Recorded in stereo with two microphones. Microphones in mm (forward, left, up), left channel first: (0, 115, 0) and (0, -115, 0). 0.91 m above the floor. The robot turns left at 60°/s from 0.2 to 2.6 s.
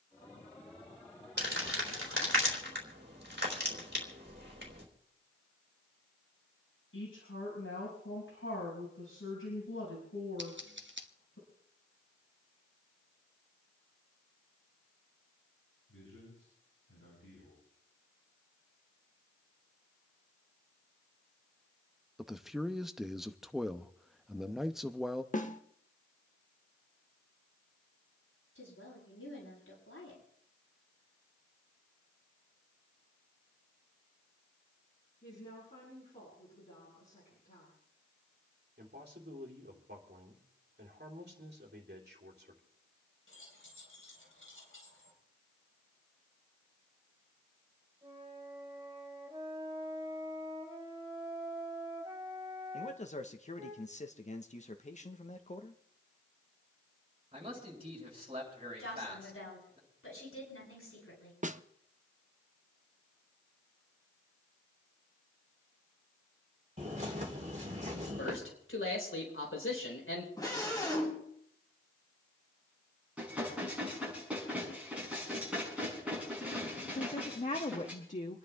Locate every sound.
1.4 s crumpling: 55° right (ahead or behind), 3.5 m; by 4.8 s 50° right (ahead or behind), 3.5 m
6.9 s a woman speaking: 70° left (ahead or behind), 5 m
10.4 s scissors: 60° right (ahead or behind), 1.1 m
15.9 s a man speaking: 80° left, 8.5 m
22.2 s a man speaking: centre (ahead or behind), 0.8 m
25.3 s a snare drum: 35° left (ahead or behind), 0.8 m
28.6 s a woman speaking: 70° left (ahead or behind), 7.5 m
35.2 s a woman speaking: 35° left (ahead or behind), 9.5 m
38.8 s a man speaking: 50° right (ahead or behind), 3 m
43.3 s keys jangling: 70° left (ahead or behind), 4.5 m
48.0 s a flute: 25° right (ahead or behind), 4.5 m
52.7 s a man speaking: 35° left (ahead or behind), 1.0 m
57.3 s a man speaking: 30° right (ahead or behind), 7.5 m
58.8 s a woman speaking: 75° left (ahead or behind), 8.5 m
61.4 s a snare drum: 35° right (ahead or behind), 0.6 m
66.8 s a bird: 35° right (ahead or behind), 3.5 m
68.2 s a man speaking: 70° left (ahead or behind), 4 m
70.4 s a scream: 15° left (ahead or behind), 7 m
73.2 s dishes clattering: 5° right (ahead or behind), 6.5 m
77.0 s a woman speaking: 35° left (ahead or behind), 1.0 m